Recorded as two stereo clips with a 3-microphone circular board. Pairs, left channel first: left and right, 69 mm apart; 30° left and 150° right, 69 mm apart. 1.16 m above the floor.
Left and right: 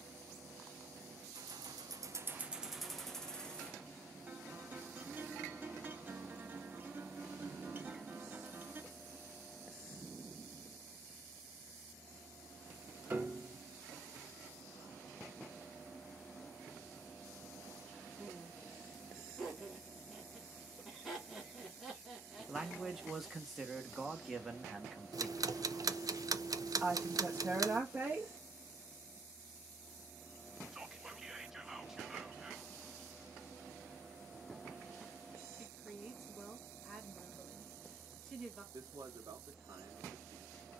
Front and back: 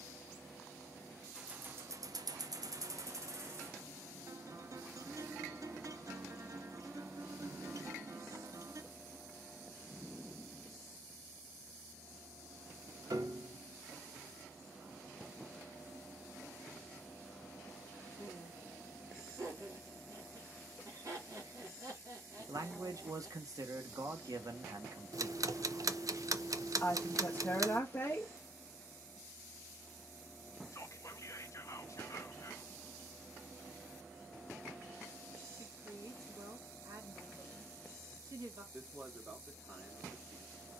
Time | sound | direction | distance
1.4 | keys jangling | 70° right | 0.8 m
4.3 | a guitar | 145° right | 0.9 m
13.1 | a piano | 150° right | 0.8 m
18.2 | laughter | straight behind | 2.5 m
22.5 | a man speaking | 175° right | 1.2 m
25.1 | ticking | 115° right | 0.5 m
26.8 | a woman speaking | 30° right | 0.8 m
30.7 | whispering | 5° right | 0.6 m
35.6 | a woman speaking | 175° left | 2.5 m
38.7 | a man speaking | 75° right | 1.3 m